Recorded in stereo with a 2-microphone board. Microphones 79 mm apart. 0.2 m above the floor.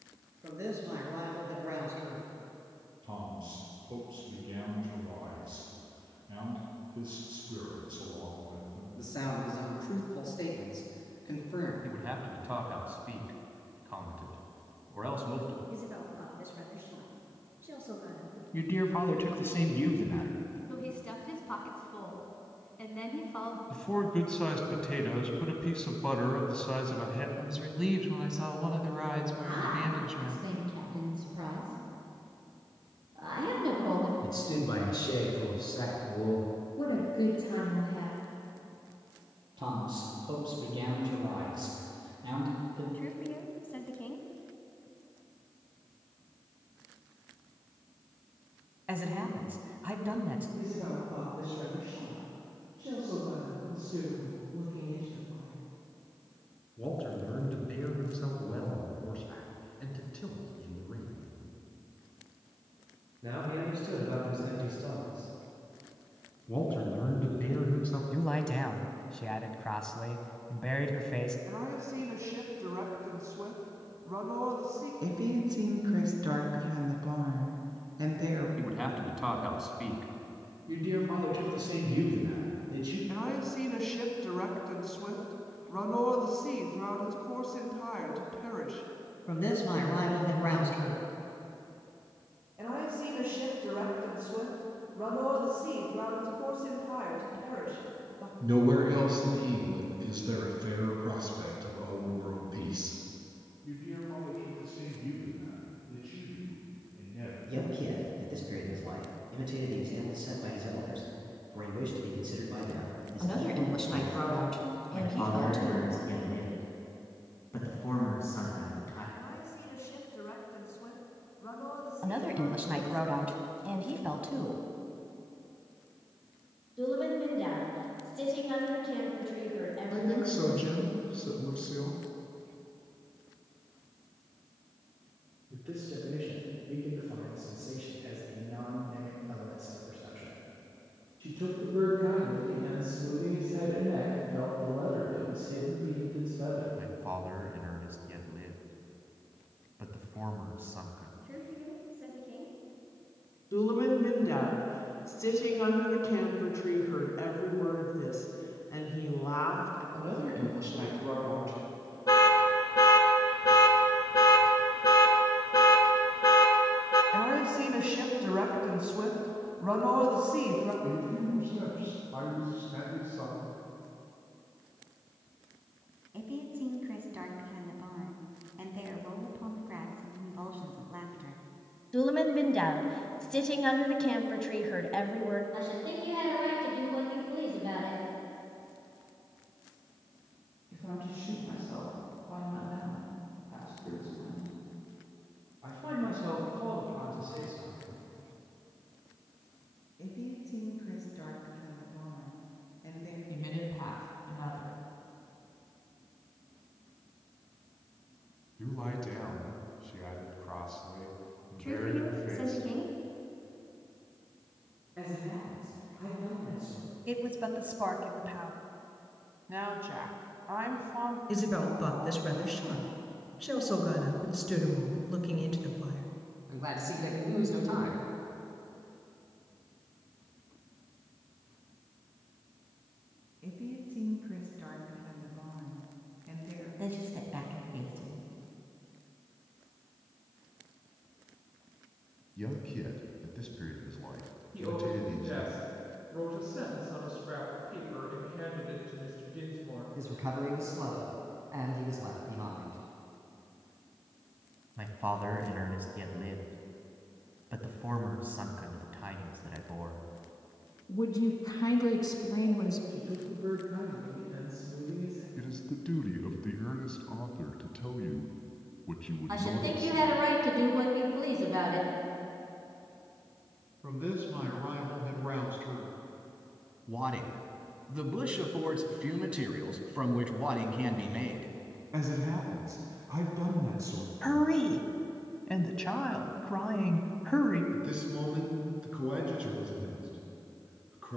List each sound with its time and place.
0.4 s a man speaking: 35° right (ahead or behind), 4 m
3.0 s a man speaking: 70° right (ahead or behind), 4.5 m
8.9 s a man speaking: 50° left (ahead or behind), 2.5 m
11.8 s a man speaking: 20° right (ahead or behind), 1.6 m
15.7 s a woman speaking: 25° right (ahead or behind), 2.5 m
18.5 s a man speaking: 30° left (ahead or behind), 1.2 m
20.7 s a woman speaking: 15° left (ahead or behind), 1.9 m
23.7 s a man speaking: 10° left (ahead or behind), 1.2 m
27.4 s a woman speaking: 10° right (ahead or behind), 1.4 m
29.4 s a woman speaking: 65° right (ahead or behind), 3 m
34.2 s a man speaking: 55° left (ahead or behind), 3 m
36.8 s a woman speaking: 65° left (ahead or behind), 4 m
39.6 s a man speaking: 65° right (ahead or behind), 4 m
42.9 s a woman speaking: 20° left (ahead or behind), 1.2 m
48.9 s a man speaking: 20° right (ahead or behind), 1.2 m
50.6 s a woman speaking: 60° right (ahead or behind), 3.5 m
56.8 s a man speaking: 15° left (ahead or behind), 3 m
63.2 s a man speaking: 55° right (ahead or behind), 4 m
66.5 s a man speaking: 20° left (ahead or behind), 1.6 m
68.1 s a man speaking: 10° left (ahead or behind), 1.0 m
71.5 s a woman speaking: 40° right (ahead or behind), 1.2 m
75.0 s a woman speaking: 55° right (ahead or behind), 2 m
78.6 s a man speaking: 5° right (ahead or behind), 1.7 m
80.7 s a man speaking: 55° right (ahead or behind), 3.5 m
83.1 s a woman speaking: centre (ahead or behind), 1.6 m
89.3 s a man speaking: 30° left (ahead or behind), 1.9 m
92.6 s a woman speaking: 25° right (ahead or behind), 4.5 m
98.4 s a man speaking: 60° right (ahead or behind), 2.5 m
103.6 s a man speaking: 5° left (ahead or behind), 4 m
107.5 s a man speaking: 65° right (ahead or behind), 3.5 m
113.2 s a woman speaking: 10° left (ahead or behind), 2.5 m
114.9 s a man speaking: 35° left (ahead or behind), 2 m
119.2 s a woman speaking: 35° left (ahead or behind), 2 m
122.0 s a woman speaking: 20° right (ahead or behind), 1.2 m
126.8 s a woman speaking: centre (ahead or behind), 5.5 m
129.9 s a woman speaking: 15° left (ahead or behind), 3 m
135.5 s a man speaking: 35° right (ahead or behind), 3.5 m
141.2 s a man speaking: 70° right (ahead or behind), 4 m
146.8 s a man speaking: 25° right (ahead or behind), 1.1 m
151.2 s a woman speaking: 25° right (ahead or behind), 4 m
153.5 s a woman speaking: 35° left (ahead or behind), 1.8 m
159.9 s a woman speaking: 35° right (ahead or behind), 3.5 m
162.1 s an alarm: 50° left (ahead or behind), 1.5 m
167.1 s a woman speaking: 15° right (ahead or behind), 1.1 m
170.8 s a man speaking: 30° right (ahead or behind), 5.5 m
176.1 s a woman speaking: 20° right (ahead or behind), 1.5 m
181.9 s a woman speaking: 10° left (ahead or behind), 1.0 m
185.5 s a woman speaking: 60° right (ahead or behind), 4.5 m
190.7 s a woman speaking: 20° right (ahead or behind), 4.5 m
195.6 s a man speaking: 70° right (ahead or behind), 4 m
200.0 s a woman speaking: 45° left (ahead or behind), 2.5 m
203.3 s a woman speaking: 45° left (ahead or behind), 2 m
208.6 s a man speaking: 10° left (ahead or behind), 1.9 m
211.6 s a woman speaking: 5° left (ahead or behind), 2 m
215.0 s a man speaking: 15° right (ahead or behind), 3.5 m
217.1 s a woman speaking: 20° right (ahead or behind), 1.1 m
219.5 s a woman speaking: 25° right (ahead or behind), 1.2 m
221.3 s a woman speaking: 5° right (ahead or behind), 2.0 m
226.5 s a man speaking: 45° right (ahead or behind), 2.5 m
233.4 s a woman speaking: 25° right (ahead or behind), 1.8 m
236.8 s a woman speaking: 25° right (ahead or behind), 1.3 m
242.4 s a man speaking: 10° left (ahead or behind), 1.1 m
244.5 s a woman speaking: 10° right (ahead or behind), 2.5 m
249.9 s a man speaking: 40° right (ahead or behind), 1.4 m
254.8 s a man speaking: 25° right (ahead or behind), 1.1 m
260.9 s a woman speaking: 50° left (ahead or behind), 1.5 m
262.9 s a man speaking: 45° right (ahead or behind), 2 m
265.4 s a man speaking: 10° left (ahead or behind), 1.0 m
269.3 s a woman speaking: 45° right (ahead or behind), 2.5 m
273.8 s a man speaking: 25° right (ahead or behind), 1.6 m
276.9 s a man speaking: 10° right (ahead or behind), 1.1 m
281.9 s a man speaking: 40° right (ahead or behind), 1.2 m
284.2 s a woman speaking: 10° left (ahead or behind), 1.0 m
287.7 s a man speaking: 10° right (ahead or behind), 3 m